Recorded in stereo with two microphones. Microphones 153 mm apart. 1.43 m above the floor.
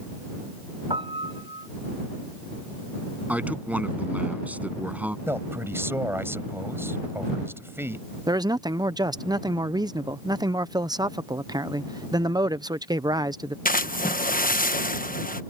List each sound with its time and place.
0.9 s a piano: 40° right (ahead or behind)
3.3 s a man speaking: 10° right (ahead or behind)
5.3 s a man speaking: 15° right (ahead or behind)
8.3 s a man speaking: 30° right (ahead or behind)
13.7 s a splash: 75° left (ahead or behind)